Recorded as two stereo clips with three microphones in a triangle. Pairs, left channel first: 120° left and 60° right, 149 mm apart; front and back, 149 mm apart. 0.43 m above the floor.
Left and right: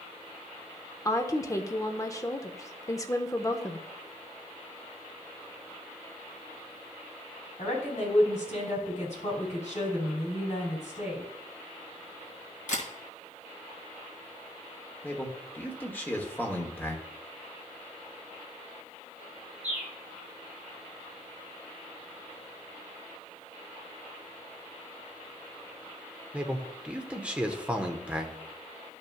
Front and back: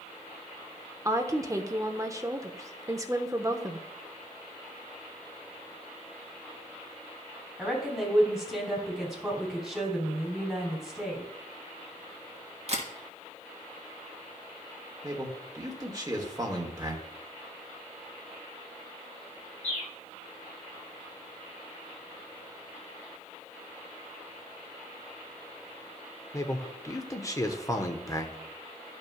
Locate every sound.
1.1 s a woman speaking: 150° left, 0.8 m
7.6 s a woman speaking: 90° left, 4.5 m
12.7 s a camera shutter: 140° left, 1.7 m
15.0 s a man speaking: 175° left, 1.2 m
19.6 s a bird: 15° left, 1.8 m
26.3 s a man speaking: 10° left, 0.8 m